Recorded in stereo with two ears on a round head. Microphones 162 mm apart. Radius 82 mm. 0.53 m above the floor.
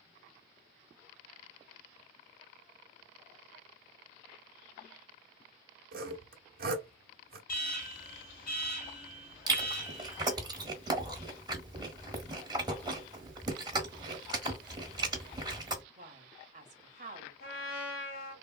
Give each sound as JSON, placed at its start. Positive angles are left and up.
{"t": 5.9, "sound": "sawing", "side_deg": -55, "distance_m": 0.9}
{"t": 7.5, "sound": "an alarm", "side_deg": 55, "distance_m": 2.5}
{"t": 9.5, "sound": "chewing", "side_deg": -25, "distance_m": 1.2}
{"t": 16.0, "sound": "a woman speaking", "side_deg": -40, "distance_m": 1.0}
{"t": 17.4, "sound": "a trumpet", "side_deg": 60, "distance_m": 2.0}